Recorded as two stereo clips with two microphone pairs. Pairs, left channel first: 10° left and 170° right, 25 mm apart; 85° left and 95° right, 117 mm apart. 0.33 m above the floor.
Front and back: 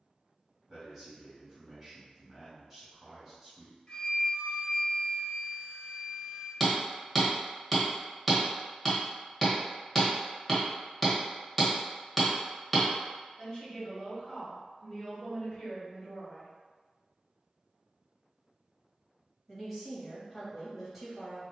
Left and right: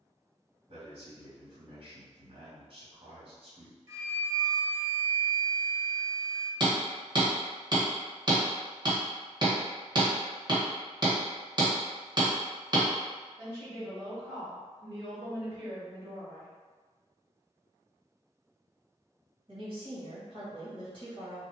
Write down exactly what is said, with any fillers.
That is, he gave information that the man was surprised Squeak. Then she gave a low call, and the old woman appeared in the doorway. The new senior, Huntley, lived too far off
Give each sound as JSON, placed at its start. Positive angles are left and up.
{"t": 0.7, "sound": "a man speaking", "azimuth_deg": -90, "distance_m": 1.9}
{"t": 3.9, "sound": "a flute", "azimuth_deg": -35, "distance_m": 1.5}
{"t": 6.6, "sound": "hammering", "azimuth_deg": -70, "distance_m": 1.1}
{"t": 13.4, "sound": "a woman speaking", "azimuth_deg": -40, "distance_m": 1.8}
{"t": 19.5, "sound": "a woman speaking", "azimuth_deg": -80, "distance_m": 1.9}